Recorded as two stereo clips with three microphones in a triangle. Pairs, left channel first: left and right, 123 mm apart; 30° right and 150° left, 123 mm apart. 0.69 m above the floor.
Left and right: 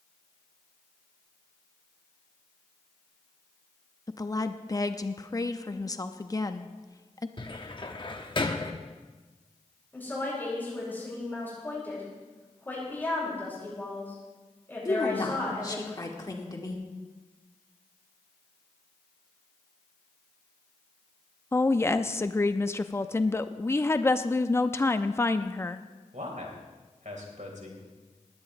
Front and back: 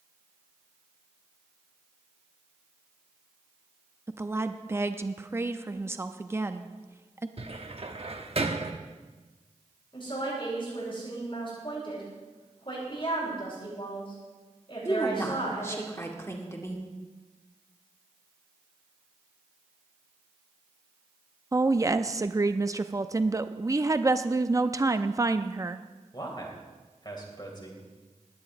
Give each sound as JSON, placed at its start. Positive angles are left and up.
{"t": 4.1, "sound": "a woman speaking", "azimuth_deg": 105, "distance_m": 0.7}
{"t": 7.4, "sound": "a cupboard door", "azimuth_deg": 130, "distance_m": 1.1}
{"t": 9.9, "sound": "a woman speaking", "azimuth_deg": 15, "distance_m": 8.5}
{"t": 14.8, "sound": "a woman speaking", "azimuth_deg": 35, "distance_m": 2.0}
{"t": 21.5, "sound": "a woman speaking", "azimuth_deg": 130, "distance_m": 0.6}
{"t": 26.1, "sound": "a man speaking", "azimuth_deg": -85, "distance_m": 3.5}